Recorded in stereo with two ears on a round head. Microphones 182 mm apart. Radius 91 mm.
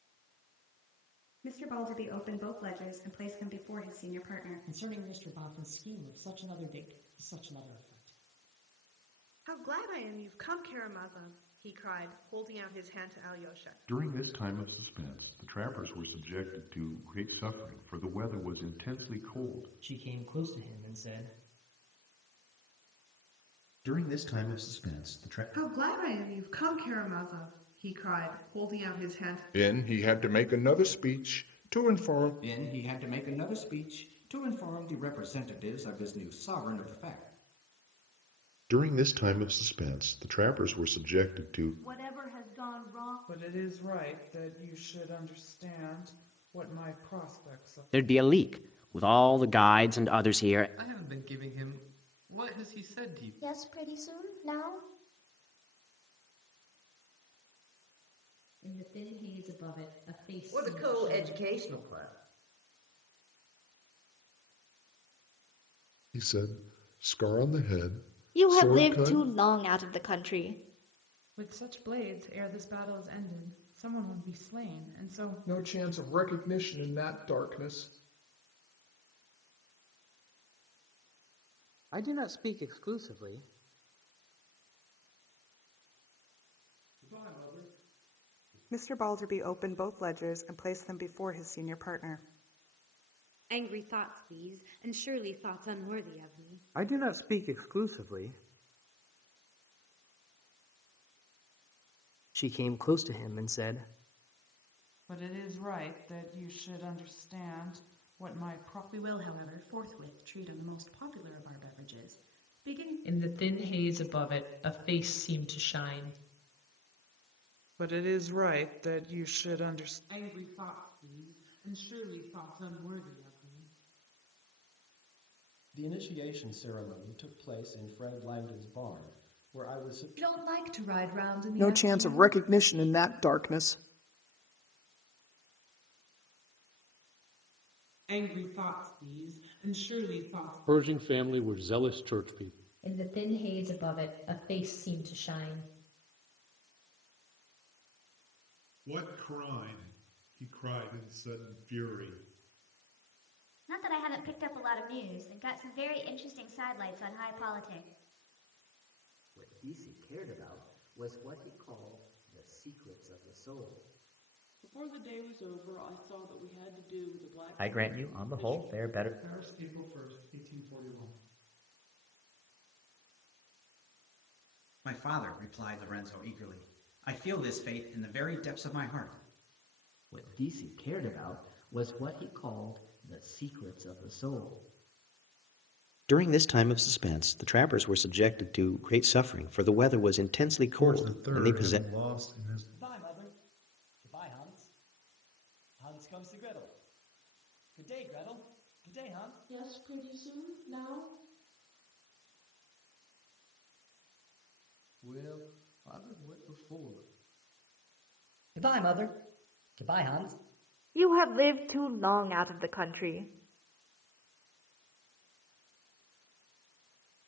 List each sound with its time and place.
1.4 s a woman speaking: 40° left (ahead or behind), 5.5 m
4.7 s a man speaking: 30° right (ahead or behind), 3.5 m
9.5 s a woman speaking: 60° right (ahead or behind), 2 m
13.9 s a man speaking: 10° right (ahead or behind), 4 m
19.8 s a man speaking: 40° right (ahead or behind), 3 m
23.9 s a man speaking: 55° left (ahead or behind), 3.5 m
25.5 s a woman speaking: 50° right (ahead or behind), 4.5 m
29.5 s a man speaking: 45° left (ahead or behind), 1.3 m
32.4 s a man speaking: 30° left (ahead or behind), 4.5 m
38.7 s a man speaking: 40° right (ahead or behind), 1.5 m
41.8 s a woman speaking: 10° left (ahead or behind), 4 m
43.3 s a woman speaking: 55° left (ahead or behind), 2.5 m
47.9 s a man speaking: centre (ahead or behind), 0.7 m
50.8 s a man speaking: 75° right (ahead or behind), 2.5 m
53.4 s a woman speaking: 20° left (ahead or behind), 2.5 m
58.6 s a woman speaking: 35° left (ahead or behind), 7 m
60.5 s a woman speaking: 60° right (ahead or behind), 2.5 m
66.1 s a man speaking: 45° left (ahead or behind), 1.5 m
68.3 s a woman speaking: 30° left (ahead or behind), 1.4 m
71.4 s a woman speaking: 60° right (ahead or behind), 3 m
75.5 s a woman speaking: 60° left (ahead or behind), 2 m
81.9 s a man speaking: 20° right (ahead or behind), 1.0 m
87.0 s a man speaking: 65° right (ahead or behind), 10 m
88.7 s a woman speaking: 15° left (ahead or behind), 1.1 m
93.5 s a woman speaking: 40° right (ahead or behind), 1.3 m
96.8 s a man speaking: 15° right (ahead or behind), 0.9 m
102.3 s a man speaking: 15° left (ahead or behind), 0.9 m
105.1 s a woman speaking: 5° left (ahead or behind), 3 m
108.9 s a woman speaking: 70° right (ahead or behind), 3.5 m
113.0 s a woman speaking: 60° left (ahead or behind), 3 m
117.8 s a woman speaking: 55° right (ahead or behind), 1.3 m
120.1 s a woman speaking: 25° right (ahead or behind), 6.5 m
125.7 s a man speaking: 25° left (ahead or behind), 3.5 m
130.2 s a woman speaking: 55° right (ahead or behind), 2.5 m
131.6 s a woman speaking: 15° left (ahead or behind), 0.8 m
138.1 s a woman speaking: 35° right (ahead or behind), 7 m
140.7 s a man speaking: 25° right (ahead or behind), 1.0 m
142.8 s a woman speaking: 40° left (ahead or behind), 3 m
148.9 s a man speaking: 45° right (ahead or behind), 4.5 m
153.7 s a woman speaking: 70° left (ahead or behind), 4 m
159.4 s a man speaking: 20° right (ahead or behind), 7.5 m
164.6 s a woman speaking: 35° left (ahead or behind), 6.5 m
167.6 s a man speaking: 10° right (ahead or behind), 2 m
169.2 s a man speaking: 75° right (ahead or behind), 9.5 m
174.8 s a man speaking: 55° left (ahead or behind), 3.5 m
180.1 s a man speaking: 25° left (ahead or behind), 5.5 m
186.1 s a man speaking: 35° left (ahead or behind), 1.0 m
190.8 s a man speaking: 65° right (ahead or behind), 3 m
192.7 s a man speaking: 35° left (ahead or behind), 4 m
199.5 s a woman speaking: 25° right (ahead or behind), 8.5 m
205.0 s a man speaking: 5° left (ahead or behind), 5 m
208.6 s a man speaking: 45° right (ahead or behind), 2.5 m
210.9 s a woman speaking: 10° right (ahead or behind), 1.2 m